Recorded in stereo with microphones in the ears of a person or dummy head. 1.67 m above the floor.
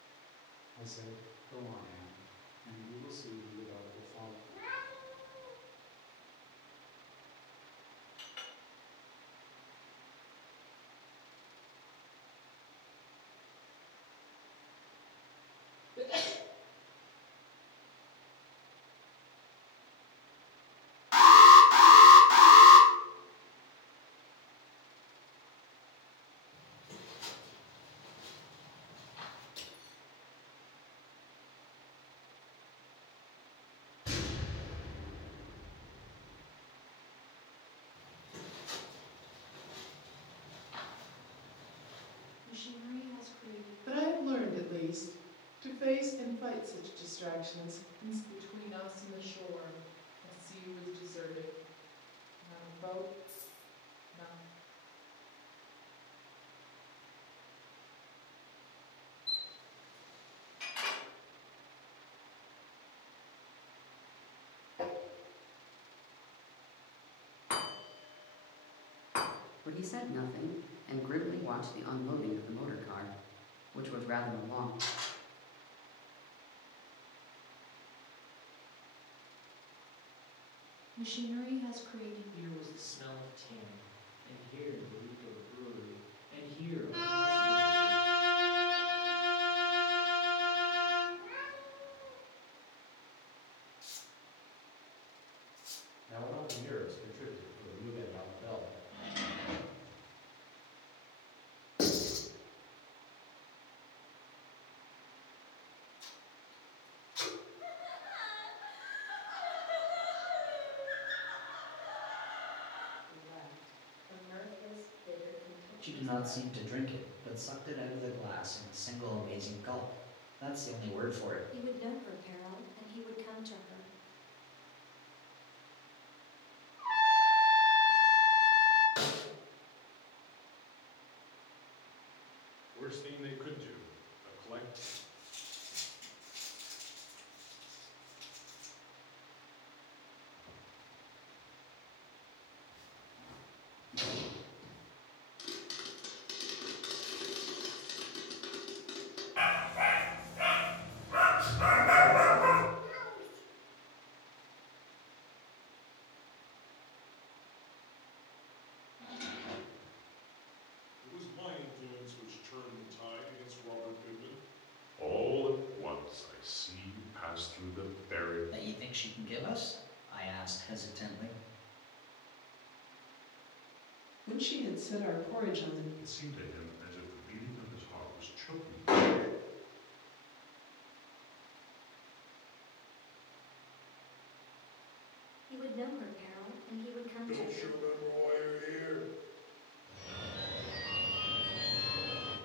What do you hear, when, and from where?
0.7 s a man speaking: 15° left (ahead or behind), 1.4 m; by 4.4 s 35° left (ahead or behind), 1.6 m
4.5 s a cat meowing: 30° left (ahead or behind), 1.9 m
8.2 s a clink: 35° left (ahead or behind), 0.6 m
16.0 s a sneeze: 20° left (ahead or behind), 0.8 m
21.1 s an alarm: 65° left (ahead or behind), 0.9 m
26.5 s footsteps: 30° left (ahead or behind), 1.9 m; by 29.5 s 15° left (ahead or behind), 2.5 m
29.6 s crushing: 50° left (ahead or behind), 1.7 m
34.0 s an explosion: 20° left (ahead or behind), 1.8 m
37.9 s footsteps: 15° left (ahead or behind), 1.7 m; by 42.3 s centre (ahead or behind), 2.5 m
42.4 s a woman speaking: 15° right (ahead or behind), 1.3 m
43.9 s a woman speaking: 45° right (ahead or behind), 0.6 m
48.3 s a woman speaking: 20° left (ahead or behind), 0.6 m
53.3 s a dropped coin: 40° left (ahead or behind), 1.4 m
59.3 s a camera shutter: centre (ahead or behind), 1.9 m
60.6 s a clink: 5° right (ahead or behind), 0.6 m
64.8 s tapping: 25° right (ahead or behind), 1.0 m
67.5 s a chime: 25° left (ahead or behind), 1.2 m
69.7 s a man speaking: 50° left (ahead or behind), 0.6 m
74.8 s a camera shutter: 5° left (ahead or behind), 1.4 m
81.0 s a woman speaking: 60° right (ahead or behind), 0.6 m
82.3 s a man speaking: 10° left (ahead or behind), 1.0 m
86.9 s a violin: 15° right (ahead or behind), 1.1 m
91.1 s a cat meowing: 15° right (ahead or behind), 0.9 m
93.8 s tearing paper: 15° left (ahead or behind), 1.9 m
96.1 s a man speaking: 15° right (ahead or behind), 0.9 m
98.9 s a drawer: 25° right (ahead or behind), 0.8 m
101.8 s writing: 45° left (ahead or behind), 0.9 m
106.0 s tape being pulled: 20° left (ahead or behind), 1.6 m
107.6 s laughter: 50° left (ahead or behind), 1.0 m
113.1 s a woman speaking: 65° left (ahead or behind), 1.4 m
115.8 s a man speaking: 35° right (ahead or behind), 0.6 m
121.5 s a woman speaking: 20° left (ahead or behind), 0.7 m
126.8 s a trumpet: 5° right (ahead or behind), 1.2 m
129.0 s a snare drum: 85° left, 1.1 m
132.8 s a man speaking: 10° right (ahead or behind), 0.7 m
134.7 s crumpling: 15° right (ahead or behind), 1.4 m
140.4 s footsteps: 30° left (ahead or behind), 1.9 m; by 144.9 s centre (ahead or behind), 2.5 m
144.0 s an explosion: 25° right (ahead or behind), 0.5 m
145.4 s a pop: 25° left (ahead or behind), 0.6 m
149.4 s a dog barking: 15° right (ahead or behind), 1.2 m
152.8 s a child speaking: 50° left (ahead or behind), 1.0 m
159.0 s a drawer: 10° right (ahead or behind), 0.9 m
161.0 s a man speaking: 30° left (ahead or behind), 1.5 m
165.0 s a man speaking: 10° right (ahead or behind), 0.8 m
168.5 s a man speaking: 45° left (ahead or behind), 0.7 m
174.3 s a woman speaking: 55° left (ahead or behind), 1.7 m
176.0 s a man speaking: 45° left (ahead or behind), 1.9 m
178.9 s hammering: 20° left (ahead or behind), 1.0 m
185.5 s a woman speaking: 10° right (ahead or behind), 0.8 m
187.3 s a man speaking: 60° left (ahead or behind), 0.9 m
189.9 s a phone ringing: 10° right (ahead or behind), 0.8 m